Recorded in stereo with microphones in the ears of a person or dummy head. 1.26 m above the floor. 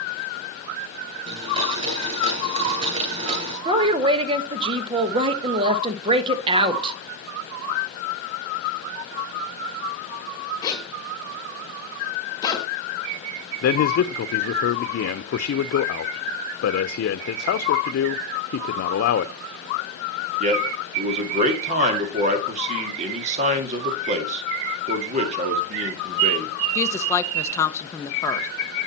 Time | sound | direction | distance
1.3 | a blender | 35° right (ahead or behind) | 3 m
3.6 | a woman speaking | 35° right (ahead or behind) | 1.3 m
10.6 | a zipper | 20° left (ahead or behind) | 1.6 m
13.6 | a man speaking | 70° left (ahead or behind) | 0.7 m
20.4 | a man speaking | 45° right (ahead or behind) | 2.0 m
26.8 | a woman speaking | 10° left (ahead or behind) | 1.0 m